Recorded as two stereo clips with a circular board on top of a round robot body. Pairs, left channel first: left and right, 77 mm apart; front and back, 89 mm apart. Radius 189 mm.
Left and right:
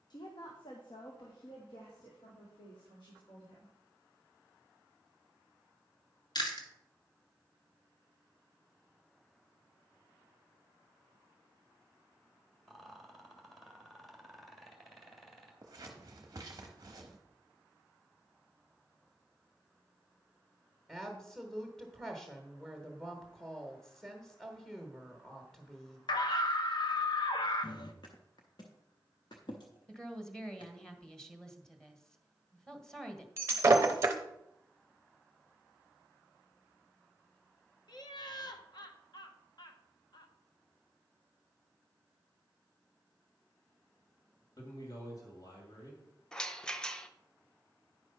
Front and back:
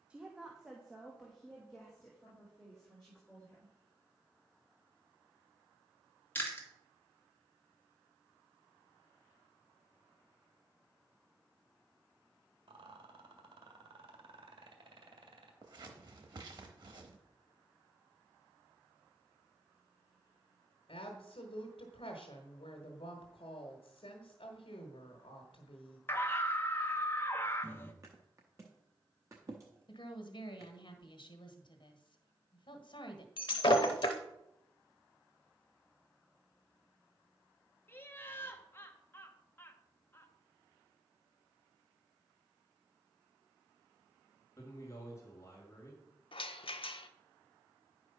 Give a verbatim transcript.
She had not said so, but he had guessed it from her face when she told him. Absolute depression where the bump called sense of humor ought to be. The girl was very unhappy as she listened to this, and felt sorry that... Couldn't we go into the library?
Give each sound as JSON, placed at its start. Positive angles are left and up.
{"t": 0.1, "sound": "a woman speaking", "azimuth_deg": 105, "distance_m": 0.9}
{"t": 6.3, "sound": "chewing", "azimuth_deg": 65, "distance_m": 1.9}
{"t": 12.7, "sound": "a rattle", "azimuth_deg": 180, "distance_m": 1.8}
{"t": 15.6, "sound": "scissors", "azimuth_deg": -140, "distance_m": 0.7}
{"t": 20.9, "sound": "a woman speaking", "azimuth_deg": 5, "distance_m": 1.3}
{"t": 26.1, "sound": "a scream", "azimuth_deg": 65, "distance_m": 0.8}
{"t": 28.0, "sound": "a thud", "azimuth_deg": 125, "distance_m": 0.5}
{"t": 29.9, "sound": "a woman speaking", "azimuth_deg": 10, "distance_m": 1.6}
{"t": 33.4, "sound": "breaking glass", "azimuth_deg": -35, "distance_m": 0.5}
{"t": 37.9, "sound": "laughter", "azimuth_deg": 65, "distance_m": 1.1}
{"t": 44.6, "sound": "a man speaking", "azimuth_deg": 65, "distance_m": 2.5}
{"t": 46.3, "sound": "a rattle", "azimuth_deg": 10, "distance_m": 0.7}